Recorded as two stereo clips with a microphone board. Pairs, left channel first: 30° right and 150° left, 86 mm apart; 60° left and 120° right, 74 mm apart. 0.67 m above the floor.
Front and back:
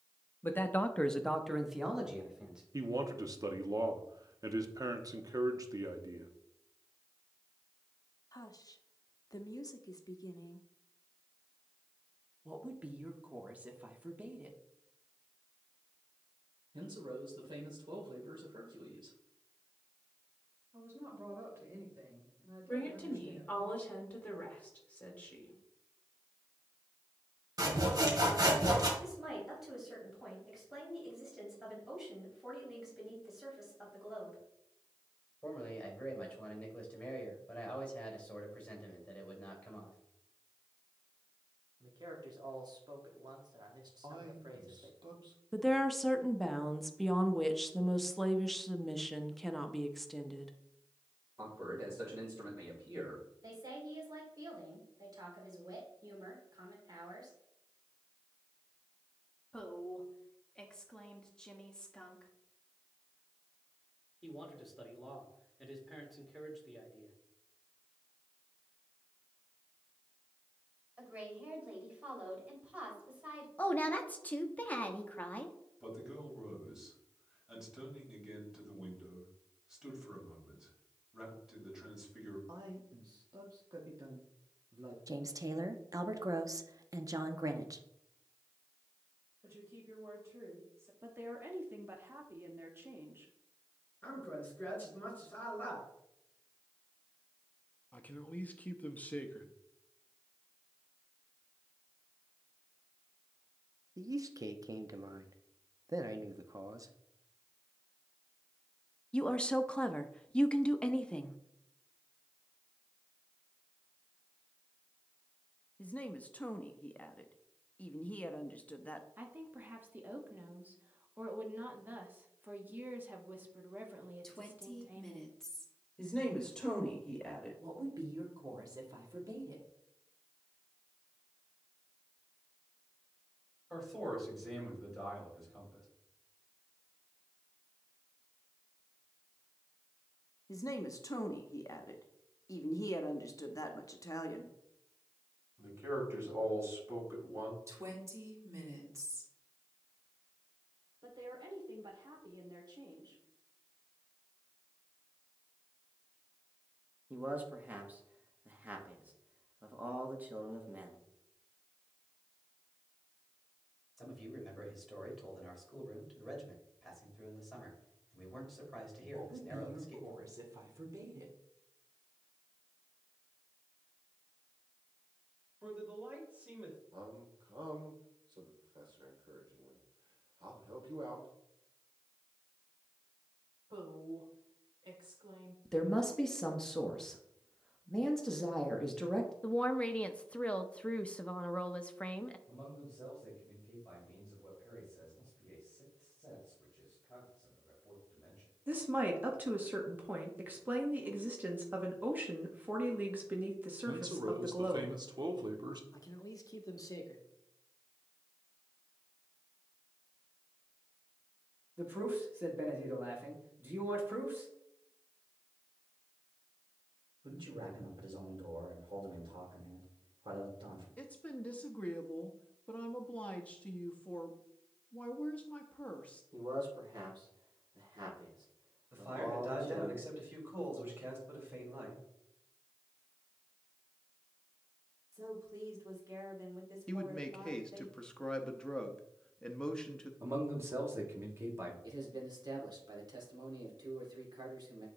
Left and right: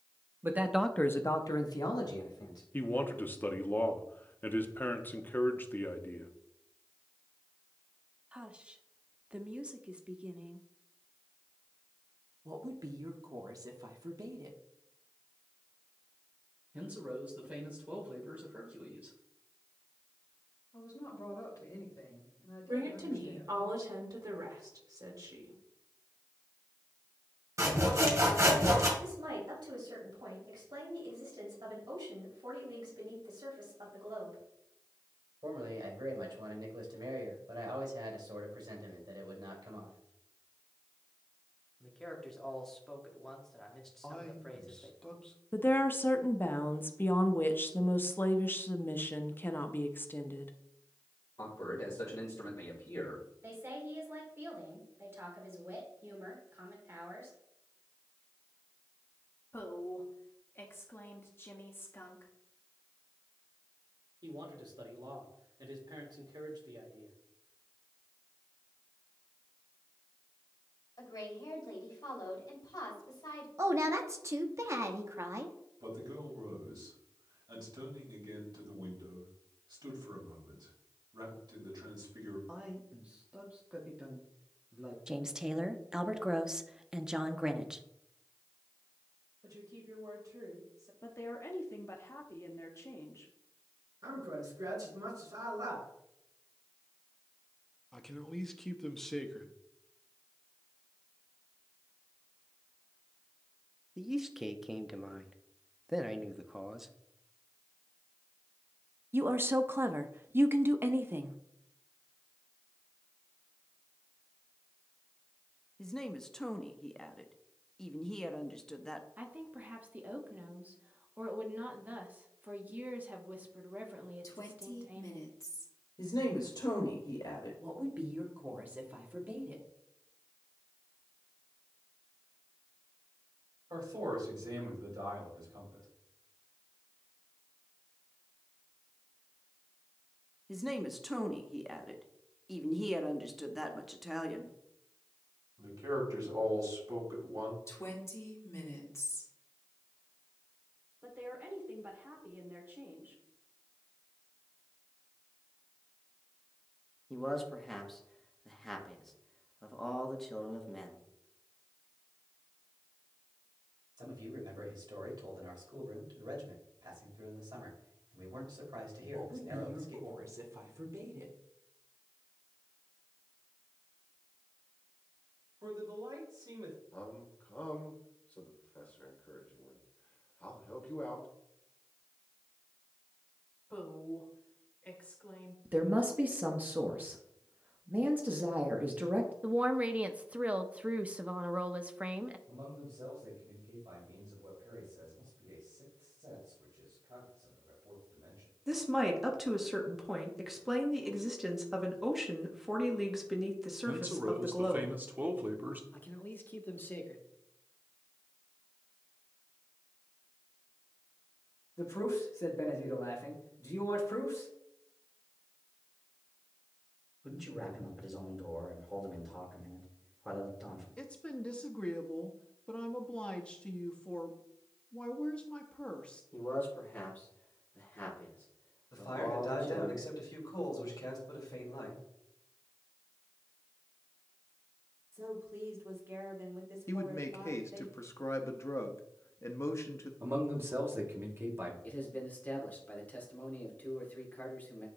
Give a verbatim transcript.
But that doctor is a doctor in theology, I think. He wanted to study law, and his parents encouraged the idea. Hush, the music is beginning. What would be your chorus if I forbade it? Hence arose the famous twelve labors of Hercules. "Bring it to me, I'll attend to the rest," said she. This might, up to a certain point, explain the existence of an ocean forty leagues beneath the surface of the globe. Formerly, I very much wanted Nicholas to marry her, but I always had a sort of presentiment that it would not come off. The characters all spoke at once, and I missed some of the phrases they... But there are certain bounds beyond which the most slavish submission cannot be extended. Awkward as such an instrument may appear. They say he is like Fielding. They talk of his wit, humor, comic powers. "Boo!" exclaimed Jimmy Skunk. He wanted to study law, and his parents encouraged the idea. A gray-haired lady followed and paused beside... "Oh, now that's too bad," he cried. But the girl rose, and turning again to the window, stood for a moment, wrapped in the transfigured... I am Stabskapitan Vlad... James Taylor, Albert Gross, and John Greenwich. "But you keep your word true." But they are anything but happy in their change. "I'm going to scratch as much as I like. I can at least keep them sacred." The yeast cake came to mind. Then I knew the cause. "You are so clever. You can do anything." "His name is Tony," he added. Even he had understood that. "I think perhaps the oak knows, or it would not thus, for years have whispered reverently its distinct aim." Twenty minutes. "His name is Tony," he added. What would be your chorus if I forbade it? Carthoris examined the dial of his compass. "His name is Tony," he added. Even he had understood that much Italian. The characters all spoke at once. Twenty minutes. But they are anything but happy in their change. He was perhaps the happiest of all the children of men. Some of you remember his story told in our schoolroom to the regiment, passing through in the summer, and we weren't surprised to hear of his narrow escape. What would be your chorus if I forbade it? "For the delight seemeth..." "Come, come," said the professor encouragingly. "I'll help you out." "Boo!" exclaimed... There must be some source. Man's desire is direct... The warm radiance thrilled through Savonarola's frame. "Among themselves they communicate by means of what Perry says must be a sixth sense which is cognizant of a fourth dimension." This might, up to a certain point, explain the existence of an ocean forty leagues beneath the surface of the globe. The famous twelve labors. I can at least keep them sacred. "The proofs?" said Benedetto, laughing. "Do you want proofs?" Wouldn't you wrap him up at his own door and hold him in talk a minute, while I looked on from... "It's been disagreeable, but I'm obliged to you for... Why, where's my purse?" He was perhaps the happiest. The fire had died down, except a few coals which cast but a faint light. So pleased was Garabin with this... He would make haste to prescribe a drug, and motion to... Among themselves they communicate by... It has been established by the testimony of two or three carters who met...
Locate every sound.
0.4 s a man speaking: 85° right, 0.6 m; by 2.6 s 70° left, 1.7 m
2.7 s a man speaking: 115° left, 0.8 m
8.3 s a woman speaking: 50° right, 0.7 m
12.4 s a woman speaking: 140° right, 1.1 m
16.7 s a man speaking: 175° left, 1.9 m
20.7 s a woman speaking: 90° left, 2.5 m
22.7 s a woman speaking: 100° right, 2 m
27.6 s sawing: 165° right, 1.8 m
29.0 s a woman speaking: 125° right, 3.5 m
35.4 s a man speaking: 105° right, 2.5 m
41.8 s a man speaking: 140° left, 1.5 m
44.0 s a man speaking: 140° left, 1.5 m
45.5 s a woman speaking: 55° left, 0.6 m
51.4 s a man speaking: 95° left, 2.5 m
53.4 s a woman speaking: 175° right, 2 m
59.5 s a woman speaking: 45° left, 1.2 m
64.2 s a man speaking: 120° right, 1.9 m
71.0 s a woman speaking: 80° left, 3 m
73.6 s a woman speaking: 95° right, 0.9 m
75.8 s a man speaking: 125° right, 3.5 m
82.5 s a man speaking: 175° left, 1.2 m
85.1 s a woman speaking: 160° left, 0.7 m
89.4 s a woman speaking: 155° right, 3 m
91.0 s a woman speaking: 95° left, 1.0 m
94.0 s a man speaking: 100° right, 3.5 m
97.9 s a man speaking: 15° right, 0.6 m
104.0 s a man speaking: 155° left, 0.6 m
109.1 s a woman speaking: 100° right, 0.5 m
115.8 s a woman speaking: 5° right, 0.5 m
119.2 s a woman speaking: 165° right, 1.0 m
124.2 s a woman speaking: 50° left, 1.2 m
126.0 s a woman speaking: 50° left, 3 m
127.6 s a woman speaking: straight behind, 1.7 m
133.7 s a man speaking: 120° right, 4 m
140.5 s a woman speaking: 35° right, 0.8 m
145.6 s a man speaking: 150° right, 3.5 m
147.7 s a woman speaking: 100° left, 2 m
151.0 s a woman speaking: straight behind, 2 m
157.1 s a man speaking: 140° left, 1.0 m
164.0 s a man speaking: 120° right, 2.5 m
169.1 s a woman speaking: 165° right, 1.6 m
175.6 s a man speaking: 135° right, 3.5 m
176.9 s a man speaking: 130° left, 2 m
183.7 s a woman speaking: 130° left, 1.8 m
185.7 s a woman speaking: 105° right, 0.8 m
189.4 s a woman speaking: 80° right, 0.5 m
192.5 s a man speaking: 105° right, 3 m
198.7 s a woman speaking: 160° left, 1.0 m
203.9 s a man speaking: 175° left, 1.2 m
205.9 s a man speaking: 5° left, 0.8 m
211.8 s a man speaking: 90° left, 1.7 m
217.2 s a man speaking: 150° left, 2.5 m
221.0 s a woman speaking: 10° left, 0.7 m
226.3 s a man speaking: 125° left, 2.5 m
228.9 s a man speaking: 85° left, 2.5 m
235.1 s a woman speaking: 165° right, 2.5 m
236.9 s a man speaking: 45° left, 0.6 m
240.2 s a man speaking: 165° right, 1.5 m
241.8 s a man speaking: 125° left, 2 m